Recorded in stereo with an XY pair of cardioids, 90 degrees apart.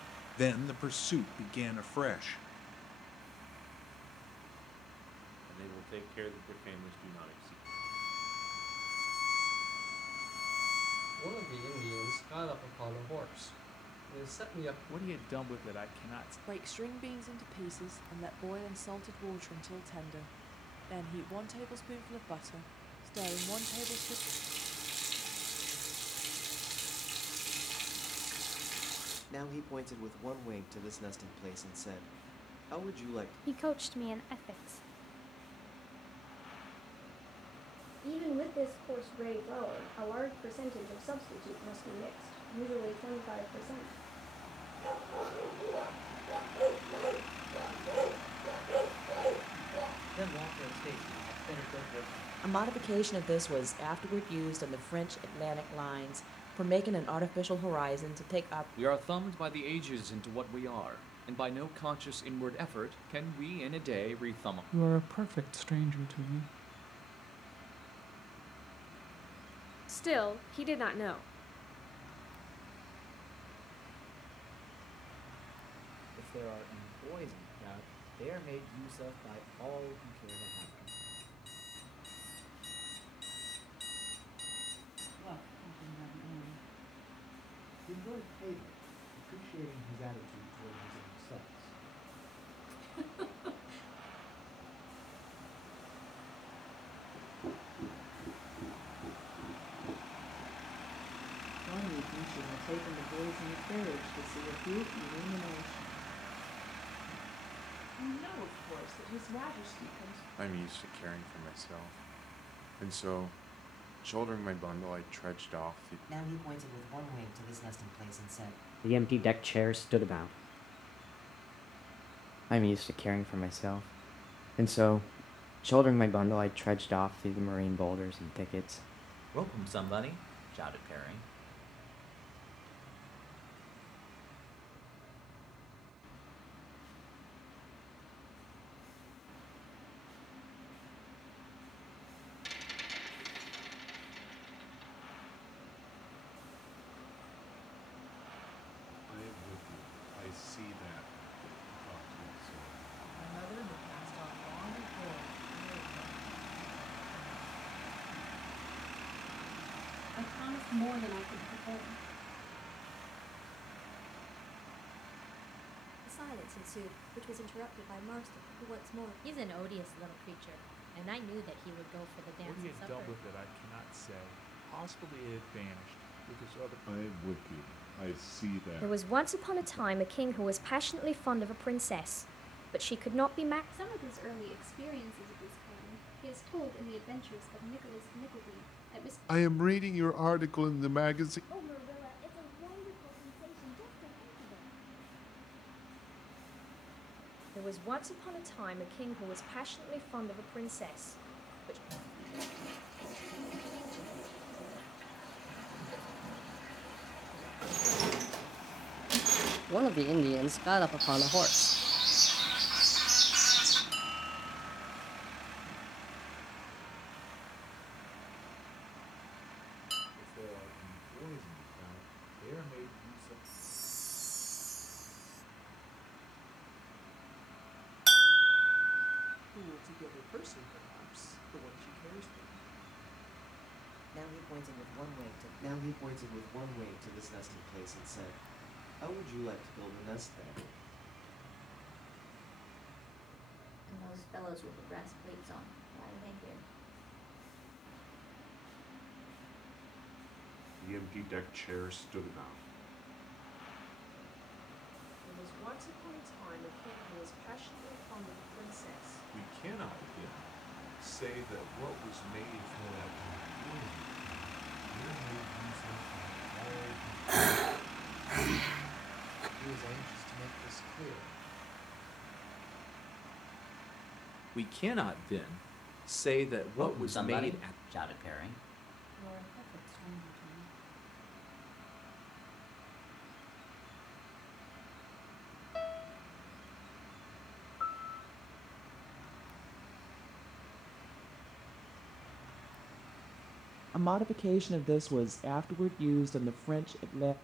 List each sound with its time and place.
0.4 s a man speaking: 60° left, 0.9 m
5.5 s a man speaking: 70° right, 1.3 m
7.7 s a violin: 60° left, 1.3 m
11.2 s a man speaking: 25° right, 4.5 m
14.9 s a man speaking: 45° left, 1.1 m
16.5 s a woman speaking: 30° right, 1.1 m
23.2 s a running tap: 35° right, 3 m
29.3 s a man speaking: 10° left, 1.9 m
33.5 s a woman speaking: straight ahead, 0.7 m
38.0 s a woman speaking: 30° right, 2.5 m
44.8 s a dog barking: 35° right, 5 m
50.1 s a man speaking: straight ahead, 7 m
52.4 s a woman speaking: 25° right, 1.7 m
58.8 s a man speaking: 60° right, 1.1 m
64.7 s a woman speaking: 65° right, 0.8 m
69.9 s a woman speaking: 35° left, 1.2 m
76.2 s a man speaking: 65° right, 2 m
80.3 s an alarm clock: 10° right, 6 m
85.2 s a woman speaking: 50° right, 7.5 m
87.9 s a man speaking: straight ahead, 3 m
92.7 s a giggle: 15° right, 6.5 m
97.4 s tapping: 30° right, 3.5 m
101.7 s a woman speaking: 30° left, 2 m
108.0 s a woman speaking: 55° left, 3 m
110.4 s a man speaking: 45° right, 1.3 m
116.1 s a man speaking: 5° right, 9.5 m
118.8 s a man speaking: 65° left, 0.5 m
122.5 s a man speaking: 20° left, 0.6 m
129.3 s a man speaking: 70° right, 1.9 m
136.1 s a whoosh: 25° right, 8 m
142.4 s a rattle: 5° right, 8 m
149.1 s a man speaking: 5° left, 4 m
153.2 s a woman speaking: 25° left, 5 m
160.1 s a woman speaking: 40° right, 7 m
166.1 s a woman speaking: 40° right, 2 m
169.2 s a woman speaking: 60° right, 1.4 m
172.4 s a man speaking: 40° right, 1.4 m
176.9 s a man speaking: 5° right, 1.1 m
178.8 s a man speaking: 30° right, 1.0 m
183.7 s a woman speaking: 15° right, 8 m
189.3 s a man speaking: 45° left, 0.6 m
191.5 s a woman speaking: 45° left, 1.5 m
197.6 s a man speaking: 20° right, 2 m
201.9 s a toilet flushing: 25° right, 6.5 m
207.6 s dishes clattering: 65° right, 1.2 m
209.7 s a man speaking: 25° right, 0.8 m
211.0 s a bird: 35° right, 7 m
213.9 s a bell: straight ahead, 1.7 m
220.2 s a man speaking: 5° left, 4 m
223.4 s a chime: 50° right, 0.9 m
228.1 s a bell: 25° right, 1.8 m
229.6 s a woman speaking: 30° right, 1.8 m
234.1 s a man speaking: 15° right, 2.5 m
235.6 s a man speaking: 40° right, 6.5 m
240.6 s a drawer: straight ahead, 6.5 m
243.9 s a woman speaking: straight ahead, 7.5 m
250.8 s a man speaking: 45° right, 3.5 m
255.3 s a man speaking: 20° right, 5 m
259.3 s a man speaking: 15° right, 5 m
262.6 s a man speaking: 5° right, 9 m
267.3 s a gasp: 50° right, 0.9 m
269.6 s a man speaking: 55° right, 3.5 m
274.6 s a man speaking: 15° left, 1.5 m
276.8 s a man speaking: 55° left, 3 m
279.2 s a woman speaking: 50° right, 4 m
285.8 s a piano: 20° left, 0.9 m
287.8 s a piano: 55° left, 3 m
293.9 s a woman speaking: 20° right, 0.6 m